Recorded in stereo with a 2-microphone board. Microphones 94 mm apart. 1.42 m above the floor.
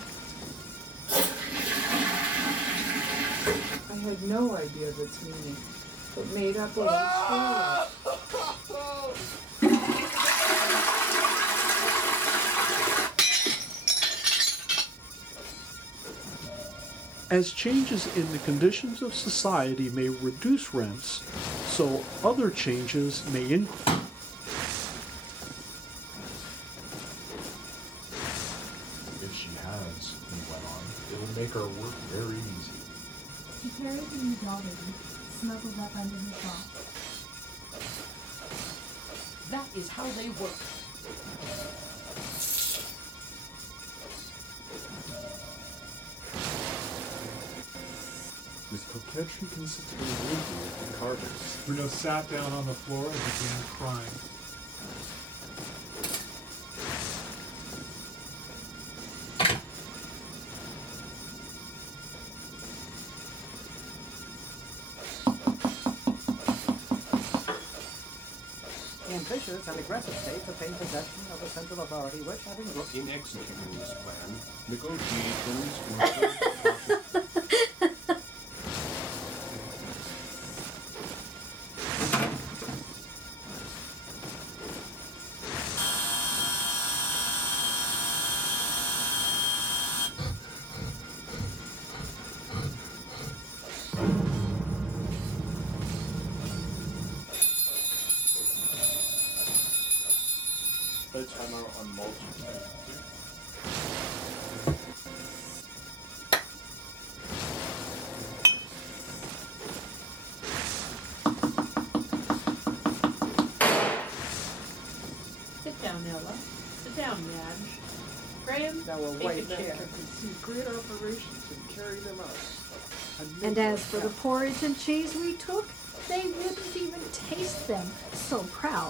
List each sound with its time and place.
1.1 s a toilet flushing: 15° right (ahead or behind), 0.9 m
3.9 s a woman speaking: 40° right (ahead or behind), 0.8 m
6.8 s crying: 45° left (ahead or behind), 1.7 m
9.6 s a toilet flushing: 25° left (ahead or behind), 0.7 m
13.2 s breaking glass: 10° right (ahead or behind), 1.1 m
17.3 s a man speaking: 10° left (ahead or behind), 0.5 m
23.9 s a pop: 80° left, 1.4 m
29.2 s a man speaking: 70° left (ahead or behind), 1.4 m
33.6 s a woman speaking: 80° left, 1.7 m
39.4 s a man speaking: 65° left (ahead or behind), 1.1 m
42.3 s a dropped coin: 25° right (ahead or behind), 1.0 m
48.7 s a man speaking: 70° left (ahead or behind), 1.1 m
51.7 s a man speaking: 20° left (ahead or behind), 1.4 m
56.0 s a camera shutter: 45° left (ahead or behind), 1.2 m
59.4 s a door slam: 75° left (ahead or behind), 1.4 m
65.3 s tapping: 50° right (ahead or behind), 0.5 m
67.5 s a piano: 45° left (ahead or behind), 0.9 m
69.1 s a man speaking: 25° left (ahead or behind), 0.6 m
72.9 s a man speaking: 70° left (ahead or behind), 1.1 m
76.0 s a giggle: centre (ahead or behind), 0.8 m
82.0 s a rattle: 20° left (ahead or behind), 0.7 m
85.8 s a bell: 25° left (ahead or behind), 0.8 m
90.2 s breathing: 60° left (ahead or behind), 0.6 m
93.9 s an explosion: 10° right (ahead or behind), 0.6 m
97.3 s a bell: 25° left (ahead or behind), 0.8 m
101.1 s hammering: 55° left (ahead or behind), 0.9 m
106.3 s a clap: 55° left (ahead or behind), 1.1 m
108.5 s dishes clattering: 35° right (ahead or behind), 0.5 m
111.2 s tapping: 5° left (ahead or behind), 1.0 m
113.6 s a gunshot: 15° left (ahead or behind), 0.6 m
115.6 s a woman speaking: 25° left (ahead or behind), 1.3 m
118.8 s a woman speaking: 20° left (ahead or behind), 0.7 m
123.4 s a woman speaking: centre (ahead or behind), 0.5 m